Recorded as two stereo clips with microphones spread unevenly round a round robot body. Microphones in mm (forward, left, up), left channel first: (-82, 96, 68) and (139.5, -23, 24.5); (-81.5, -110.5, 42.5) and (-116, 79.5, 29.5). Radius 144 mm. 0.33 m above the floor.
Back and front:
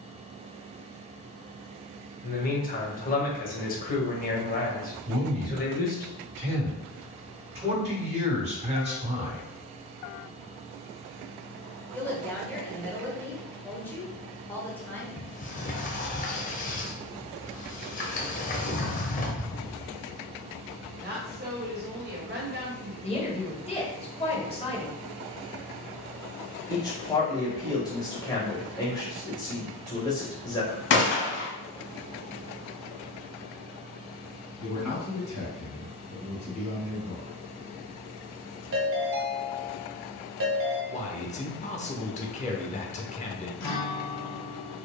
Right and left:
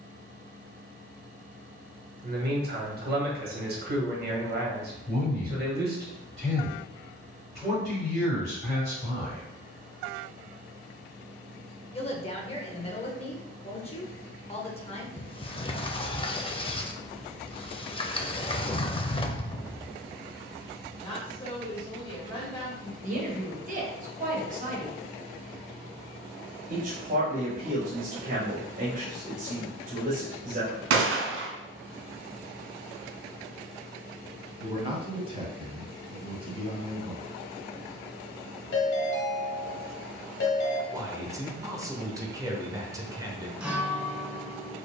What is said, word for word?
In the meantime, Telemachus and his crew were nearing land, One so they loosed... Ten. Twenty years pass by. You'll live down here in the middle with me, won't you? All the time? Not so, it is only a rundown. The interview with Dick is quite exciting. Each partly appealed to Mister Campbell, anxious, it seemed, to elicit his evidence. They were out to attack him, but were to be on their guard. Why, it's impossible to carry that to Camden.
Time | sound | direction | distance
2.2 | a man speaking | 95° left | 1.6 m
5.1 | a man speaking | 30° left | 2.5 m
11.9 | a woman speaking | 115° right | 1.1 m
15.2 | a sliding door | 145° right | 0.8 m
21.0 | a woman speaking | 15° right | 1.7 m
23.0 | a woman speaking | 85° left | 1.5 m
26.7 | a man speaking | 75° left | 1.4 m
30.9 | a gunshot | 105° left | 1.0 m
34.6 | a man speaking | 155° left | 2.5 m
38.7 | a ringtone | 55° right | 1.1 m
40.9 | a man speaking | 115° left | 0.9 m
43.6 | a guitar | 175° right | 1.4 m